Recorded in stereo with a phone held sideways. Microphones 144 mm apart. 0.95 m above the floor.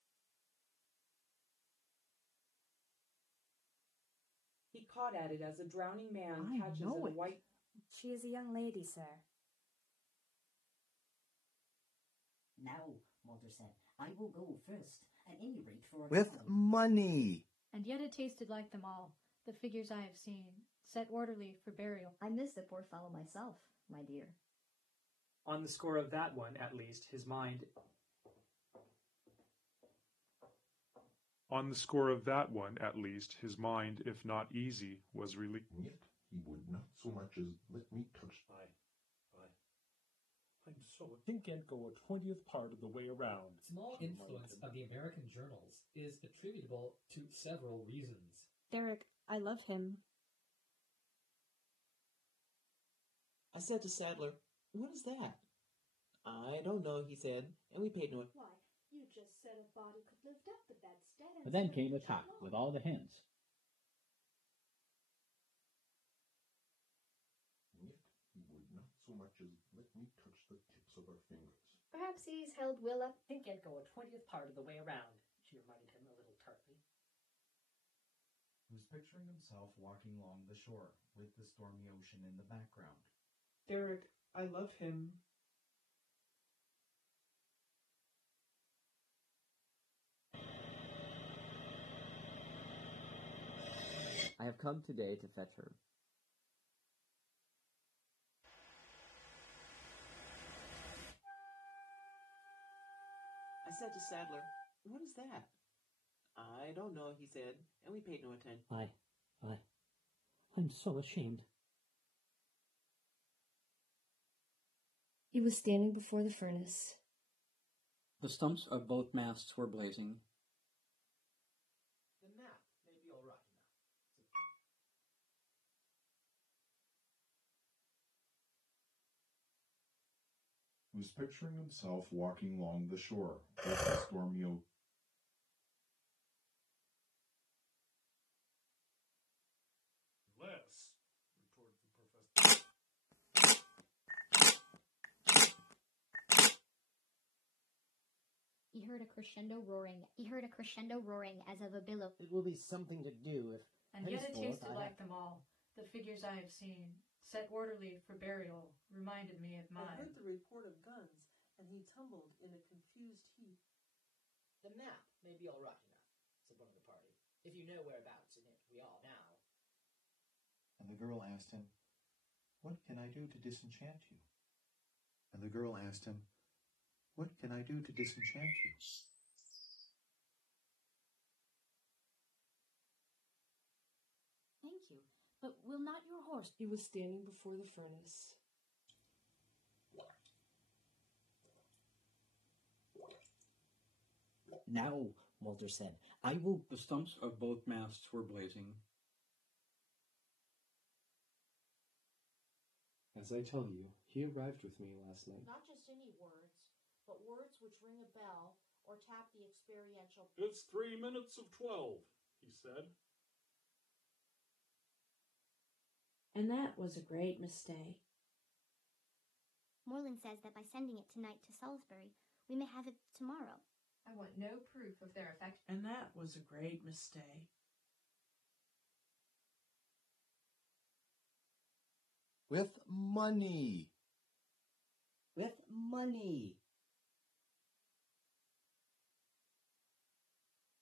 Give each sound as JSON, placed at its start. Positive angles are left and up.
{"t": 4.7, "sound": "a woman speaking", "side_deg": -75, "distance_m": 2.5}
{"t": 6.4, "sound": "a woman speaking", "side_deg": -20, "distance_m": 0.5}
{"t": 7.9, "sound": "a woman speaking", "side_deg": -25, "distance_m": 1.2}
{"t": 12.6, "sound": "a man speaking", "side_deg": 35, "distance_m": 6.0}
{"t": 16.1, "sound": "a man speaking", "side_deg": 20, "distance_m": 0.6}
{"t": 17.7, "sound": "a woman speaking", "side_deg": 5, "distance_m": 1.3}
{"t": 22.2, "sound": "a woman speaking", "side_deg": 0, "distance_m": 1.0}
{"t": 25.5, "sound": "a man speaking", "side_deg": -25, "distance_m": 1.9}
{"t": 27.8, "sound": "footsteps", "side_deg": 15, "distance_m": 6.5}
{"t": 31.5, "sound": "a man speaking", "side_deg": 10, "distance_m": 0.6}
{"t": 35.7, "sound": "a man speaking", "side_deg": -10, "distance_m": 2.5}
{"t": 38.5, "sound": "a man speaking", "side_deg": -75, "distance_m": 3.0}
{"t": 41.3, "sound": "a man speaking", "side_deg": 45, "distance_m": 0.8}
{"t": 43.6, "sound": "a man speaking", "side_deg": 45, "distance_m": 5.5}
{"t": 48.7, "sound": "a woman speaking", "side_deg": -35, "distance_m": 0.6}
{"t": 53.5, "sound": "a woman speaking", "side_deg": -50, "distance_m": 1.5}
{"t": 58.3, "sound": "a woman speaking", "side_deg": -80, "distance_m": 2.0}
{"t": 61.5, "sound": "a man speaking", "side_deg": -60, "distance_m": 0.6}
{"t": 67.7, "sound": "a man speaking", "side_deg": -10, "distance_m": 4.0}
{"t": 71.9, "sound": "a woman speaking", "side_deg": 0, "distance_m": 3.5}
{"t": 73.3, "sound": "a man speaking", "side_deg": 0, "distance_m": 5.5}
{"t": 78.7, "sound": "a man speaking", "side_deg": 25, "distance_m": 5.5}
{"t": 83.7, "sound": "a woman speaking", "side_deg": 45, "distance_m": 2.0}
{"t": 90.3, "sound": "sawing", "side_deg": 60, "distance_m": 0.8}
{"t": 94.4, "sound": "a man speaking", "side_deg": -30, "distance_m": 0.5}
{"t": 98.4, "sound": "a whoosh", "side_deg": 15, "distance_m": 1.6}
{"t": 101.2, "sound": "a flute", "side_deg": 20, "distance_m": 2.0}
{"t": 103.7, "sound": "a woman speaking", "side_deg": 10, "distance_m": 2.0}
{"t": 108.7, "sound": "a man speaking", "side_deg": -45, "distance_m": 0.6}
{"t": 115.3, "sound": "a woman speaking", "side_deg": -75, "distance_m": 1.0}
{"t": 118.2, "sound": "a man speaking", "side_deg": -35, "distance_m": 0.8}
{"t": 122.2, "sound": "a man speaking", "side_deg": 15, "distance_m": 6.0}
{"t": 124.3, "sound": "a piano", "side_deg": -70, "distance_m": 5.5}
{"t": 130.9, "sound": "a man speaking", "side_deg": -25, "distance_m": 4.5}
{"t": 133.6, "sound": "breathing", "side_deg": 5, "distance_m": 1.0}
{"t": 140.3, "sound": "a man speaking", "side_deg": -5, "distance_m": 4.0}
{"t": 142.4, "sound": "a camera shutter", "side_deg": 20, "distance_m": 0.7}
{"t": 148.7, "sound": "a woman speaking", "side_deg": 35, "distance_m": 0.7}
{"t": 150.2, "sound": "a woman speaking", "side_deg": 10, "distance_m": 0.8}
{"t": 152.2, "sound": "a man speaking", "side_deg": -30, "distance_m": 0.6}
{"t": 153.9, "sound": "a woman speaking", "side_deg": 5, "distance_m": 7.5}
{"t": 159.8, "sound": "a woman speaking", "side_deg": 25, "distance_m": 2.5}
{"t": 164.6, "sound": "a man speaking", "side_deg": -75, "distance_m": 3.0}
{"t": 170.8, "sound": "a man speaking", "side_deg": -75, "distance_m": 4.5}
{"t": 175.3, "sound": "a man speaking", "side_deg": 25, "distance_m": 1.5}
{"t": 178.0, "sound": "a bird", "side_deg": 45, "distance_m": 4.5}
{"t": 184.6, "sound": "a woman speaking", "side_deg": -30, "distance_m": 1.3}
{"t": 186.6, "sound": "a woman speaking", "side_deg": -55, "distance_m": 1.4}
{"t": 188.9, "sound": "a pop", "side_deg": 50, "distance_m": 2.0}
{"t": 194.7, "sound": "a man speaking", "side_deg": -50, "distance_m": 0.9}
{"t": 196.7, "sound": "a man speaking", "side_deg": -55, "distance_m": 1.5}
{"t": 203.2, "sound": "a man speaking", "side_deg": -50, "distance_m": 1.5}
{"t": 205.4, "sound": "a woman speaking", "side_deg": -35, "distance_m": 3.5}
{"t": 210.4, "sound": "a man speaking", "side_deg": -50, "distance_m": 2.5}
{"t": 216.3, "sound": "a woman speaking", "side_deg": 50, "distance_m": 1.2}
{"t": 219.9, "sound": "a woman speaking", "side_deg": -5, "distance_m": 1.1}
{"t": 224.1, "sound": "a woman speaking", "side_deg": 20, "distance_m": 7.0}
{"t": 225.7, "sound": "a woman speaking", "side_deg": -5, "distance_m": 5.5}
{"t": 232.5, "sound": "a man speaking", "side_deg": 35, "distance_m": 0.7}
{"t": 235.4, "sound": "a man speaking", "side_deg": -45, "distance_m": 1.4}